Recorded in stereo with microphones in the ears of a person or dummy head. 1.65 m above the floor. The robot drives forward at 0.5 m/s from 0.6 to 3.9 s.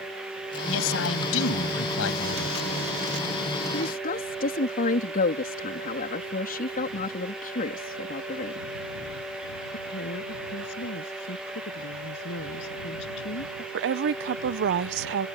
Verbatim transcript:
Yes, I do, replied Lily. Miss Gus disinclined to go this time, however, for she felt not a little curious about the way. The corner of his nose so crookedly on his nose against two. For every cup of rice, have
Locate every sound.
0.7 s a man speaking: 80° left; by 2.5 s 85° left
3.7 s a woman speaking: 45° left (ahead or behind)
9.7 s a woman speaking: 65° left (ahead or behind)
13.7 s a woman speaking: 70° right (ahead or behind)